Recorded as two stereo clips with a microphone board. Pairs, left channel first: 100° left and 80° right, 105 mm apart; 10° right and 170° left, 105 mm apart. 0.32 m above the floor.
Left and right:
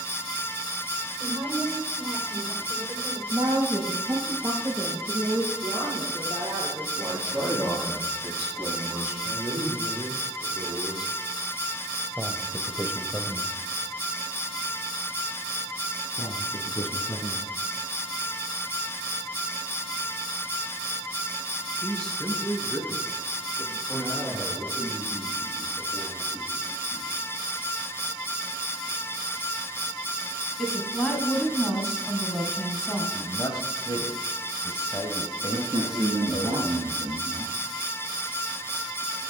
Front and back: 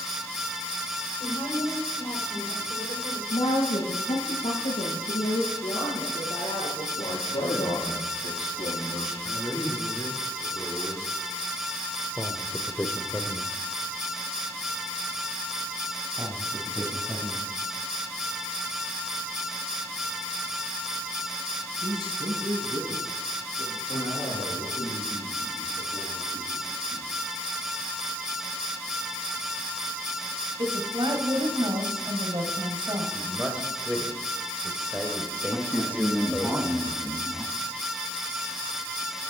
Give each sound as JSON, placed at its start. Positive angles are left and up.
{"t": 1.2, "sound": "a woman speaking", "azimuth_deg": -5, "distance_m": 9.0}
{"t": 3.3, "sound": "a woman speaking", "azimuth_deg": -15, "distance_m": 8.5}
{"t": 5.6, "sound": "a woman speaking", "azimuth_deg": -25, "distance_m": 8.0}
{"t": 7.0, "sound": "a man speaking", "azimuth_deg": -10, "distance_m": 8.5}
{"t": 9.2, "sound": "a man speaking", "azimuth_deg": -60, "distance_m": 4.5}
{"t": 12.2, "sound": "a man speaking", "azimuth_deg": -50, "distance_m": 0.9}
{"t": 16.2, "sound": "a man speaking", "azimuth_deg": 105, "distance_m": 2.0}
{"t": 21.8, "sound": "a man speaking", "azimuth_deg": 180, "distance_m": 3.0}
{"t": 23.9, "sound": "a man speaking", "azimuth_deg": 0, "distance_m": 5.5}
{"t": 30.6, "sound": "a woman speaking", "azimuth_deg": -170, "distance_m": 2.0}
{"t": 33.1, "sound": "a man speaking", "azimuth_deg": 95, "distance_m": 1.7}
{"t": 35.5, "sound": "a man speaking", "azimuth_deg": -115, "distance_m": 3.0}